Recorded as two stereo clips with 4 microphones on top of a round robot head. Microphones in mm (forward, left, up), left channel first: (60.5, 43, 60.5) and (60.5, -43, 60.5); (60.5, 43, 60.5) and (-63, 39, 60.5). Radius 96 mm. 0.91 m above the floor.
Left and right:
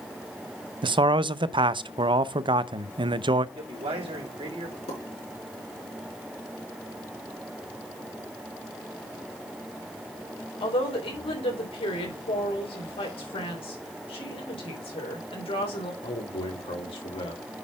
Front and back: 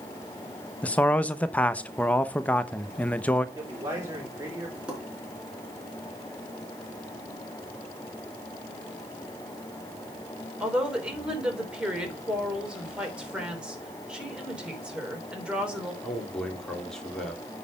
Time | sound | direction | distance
0.8 | a man speaking | 75° right | 0.6 m
3.5 | a man speaking | 110° right | 3.5 m
4.9 | a pop | 100° left | 4.5 m
10.6 | a woman speaking | 100° left | 3.5 m
16.0 | a man speaking | 85° left | 2.5 m